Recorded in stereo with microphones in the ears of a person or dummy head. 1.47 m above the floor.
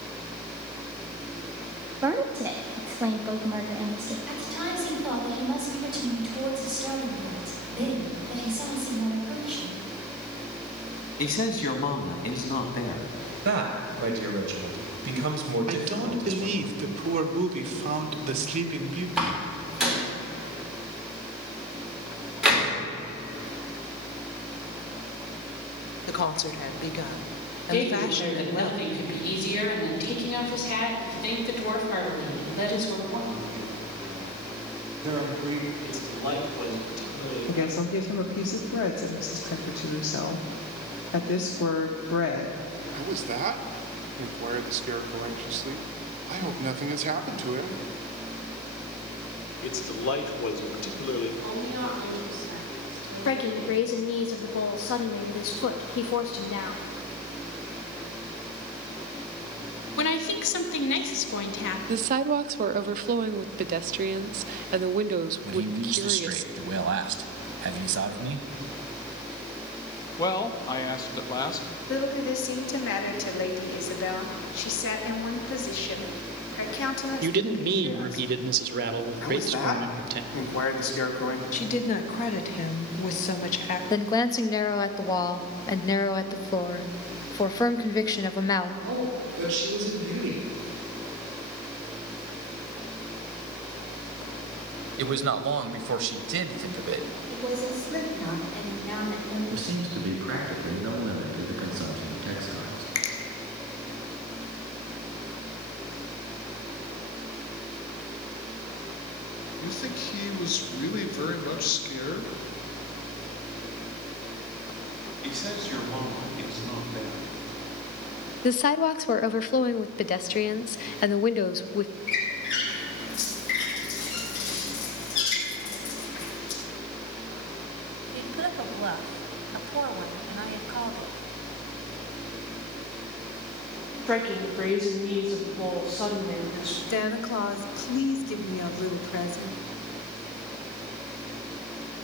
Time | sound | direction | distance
2.0 | a woman speaking | 15° right (ahead or behind) | 0.8 m
4.3 | a woman speaking | 5° right (ahead or behind) | 5.5 m
11.2 | a man speaking | 45° left (ahead or behind) | 1.7 m
13.4 | a man speaking | 60° right (ahead or behind) | 1.6 m
15.7 | a man speaking | 40° right (ahead or behind) | 1.5 m
19.2 | a door slam | centre (ahead or behind) | 4 m
26.1 | a woman speaking | 60° left (ahead or behind) | 1.1 m
27.7 | a woman speaking | 55° left (ahead or behind) | 4 m
33.1 | a man speaking | 25° right (ahead or behind) | 1.5 m
35.8 | a man speaking | 80° left | 4 m
37.5 | a woman speaking | 75° left (ahead or behind) | 1.0 m
42.9 | a man speaking | 40° right (ahead or behind) | 1.1 m
49.6 | a man speaking | 70° left (ahead or behind) | 1.8 m
51.4 | a woman speaking | 50° right (ahead or behind) | 4.5 m
53.2 | a woman speaking | 75° left (ahead or behind) | 0.8 m
60.0 | a woman speaking | 70° left (ahead or behind) | 1.5 m
61.9 | a woman speaking | 45° right (ahead or behind) | 0.5 m
65.4 | a man speaking | 70° right (ahead or behind) | 1.0 m
70.2 | a man speaking | 25° left (ahead or behind) | 1.1 m
71.9 | a woman speaking | 75° left (ahead or behind) | 2 m
77.2 | a man speaking | 50° right (ahead or behind) | 1.0 m
79.2 | a man speaking | 75° left (ahead or behind) | 2 m
81.5 | a woman speaking | 45° left (ahead or behind) | 1.4 m
83.9 | a woman speaking | 20° left (ahead or behind) | 0.8 m
88.8 | a woman speaking | 65° right (ahead or behind) | 3.5 m
95.0 | a man speaking | 70° right (ahead or behind) | 0.8 m
97.3 | a woman speaking | 5° left (ahead or behind) | 4 m
99.5 | a man speaking | 65° right (ahead or behind) | 2 m
103.0 | a finger snap | 85° left | 1.7 m
109.6 | a man speaking | 50° left (ahead or behind) | 1.5 m
115.2 | a man speaking | centre (ahead or behind) | 3.5 m
118.4 | a woman speaking | 45° left (ahead or behind) | 0.6 m
122.1 | a squeak | 65° left (ahead or behind) | 3 m
128.1 | a woman speaking | 75° right (ahead or behind) | 0.8 m
134.1 | a woman speaking | 5° left (ahead or behind) | 1.6 m
136.9 | a woman speaking | 65° left (ahead or behind) | 1.0 m